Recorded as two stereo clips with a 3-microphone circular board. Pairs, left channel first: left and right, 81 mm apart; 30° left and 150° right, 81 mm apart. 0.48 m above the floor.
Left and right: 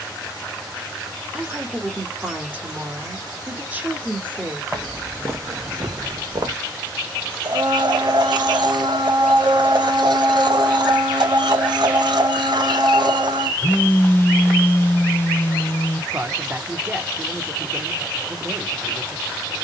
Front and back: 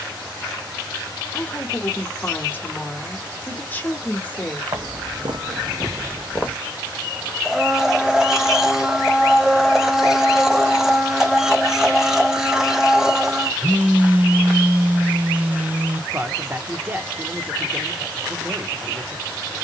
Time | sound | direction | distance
1.3 | a woman speaking | 30° right | 1.0 m
4.7 | footsteps | 170° right | 1.2 m
7.5 | a blender | 65° right | 0.6 m
13.6 | a phone buzzing | 145° left | 0.5 m
16.1 | a man speaking | 120° right | 0.7 m